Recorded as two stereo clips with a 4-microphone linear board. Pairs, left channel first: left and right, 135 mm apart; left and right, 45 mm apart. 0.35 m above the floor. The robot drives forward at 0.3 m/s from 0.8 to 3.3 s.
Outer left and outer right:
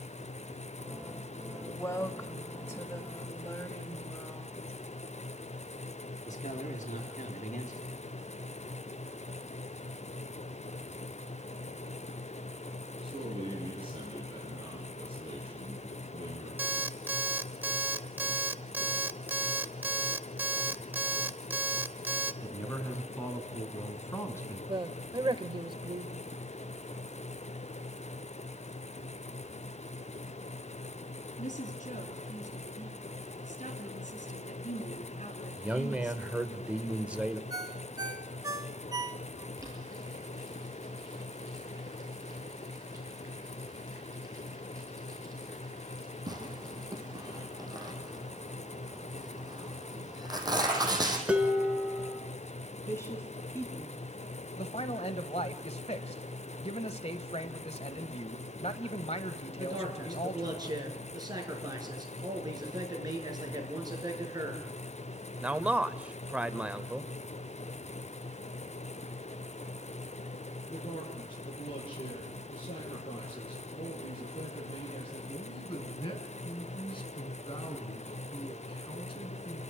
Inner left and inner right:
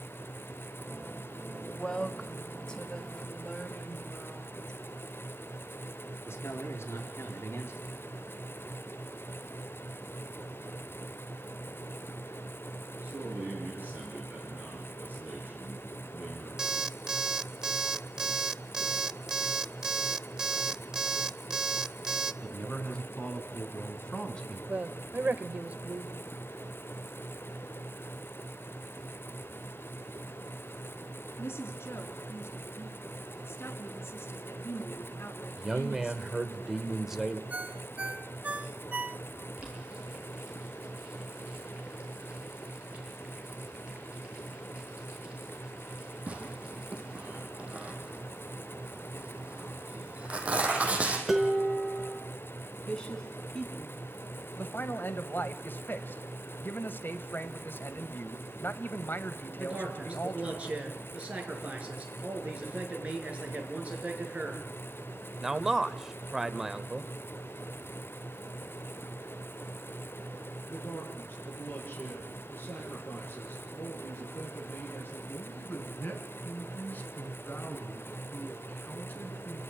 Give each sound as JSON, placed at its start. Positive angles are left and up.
{"t": 1.6, "sound": "a woman speaking", "side_deg": 20, "distance_m": 1.2}
{"t": 6.2, "sound": "a man speaking", "side_deg": 60, "distance_m": 5.5}
{"t": 13.0, "sound": "a man speaking", "side_deg": -40, "distance_m": 7.0}
{"t": 16.6, "sound": "an alarm clock", "side_deg": -15, "distance_m": 0.7}
{"t": 22.4, "sound": "a man speaking", "side_deg": 20, "distance_m": 3.0}
{"t": 24.7, "sound": "a woman speaking", "side_deg": -35, "distance_m": 1.1}
{"t": 31.4, "sound": "a woman speaking", "side_deg": 65, "distance_m": 4.0}
{"t": 35.6, "sound": "a man speaking", "side_deg": -10, "distance_m": 1.3}
{"t": 37.5, "sound": "a ringtone", "side_deg": -30, "distance_m": 1.5}
{"t": 39.6, "sound": "boiling", "side_deg": -25, "distance_m": 8.0}
{"t": 46.3, "sound": "tearing paper", "side_deg": -30, "distance_m": 4.5}
{"t": 51.3, "sound": "dishes clattering", "side_deg": -5, "distance_m": 3.0}
{"t": 52.9, "sound": "a woman speaking", "side_deg": 20, "distance_m": 4.0}
{"t": 54.6, "sound": "a man speaking", "side_deg": 50, "distance_m": 1.5}
{"t": 59.6, "sound": "a man speaking", "side_deg": -30, "distance_m": 5.5}
{"t": 65.4, "sound": "a man speaking", "side_deg": -10, "distance_m": 1.0}
{"t": 70.7, "sound": "a man speaking", "side_deg": 40, "distance_m": 8.5}
{"t": 75.3, "sound": "a man speaking", "side_deg": 40, "distance_m": 4.5}